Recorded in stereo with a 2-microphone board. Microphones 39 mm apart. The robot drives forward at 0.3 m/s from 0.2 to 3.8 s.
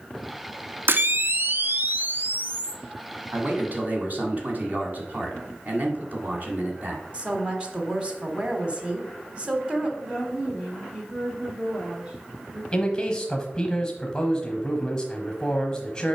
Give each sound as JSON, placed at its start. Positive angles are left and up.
{"t": 0.9, "sound": "a camera shutter", "side_deg": -60, "distance_m": 0.6}
{"t": 3.3, "sound": "a man speaking", "side_deg": -45, "distance_m": 1.5}
{"t": 7.1, "sound": "a woman speaking", "side_deg": -25, "distance_m": 1.2}
{"t": 10.0, "sound": "a woman speaking", "side_deg": -15, "distance_m": 2.5}
{"t": 12.7, "sound": "a man speaking", "side_deg": 15, "distance_m": 1.0}